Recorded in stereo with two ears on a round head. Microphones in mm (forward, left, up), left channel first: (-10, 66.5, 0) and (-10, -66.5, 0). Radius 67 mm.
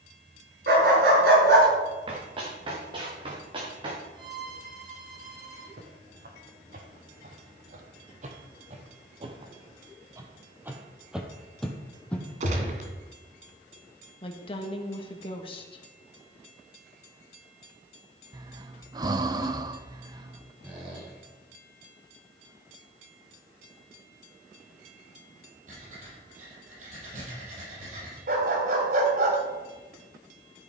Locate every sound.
0.7 s a dog barking: 75° right (ahead or behind), 5 m; by 1.7 s 80° right, 5.5 m
2.1 s running footsteps: 35° right (ahead or behind), 5 m
4.2 s a violin: 70° right (ahead or behind), 5.5 m
5.8 s footsteps: 70° right (ahead or behind), 3 m; by 12.2 s 10° left (ahead or behind), 2 m
12.4 s a gunshot: 55° right (ahead or behind), 2 m
14.2 s a woman speaking: 35° left (ahead or behind), 1.7 m
18.3 s breathing: 25° right (ahead or behind), 0.8 m
20.6 s a squeak: 35° right (ahead or behind), 4.5 m
25.7 s breathing: 55° right (ahead or behind), 7 m
28.3 s a dog barking: 65° right (ahead or behind), 3 m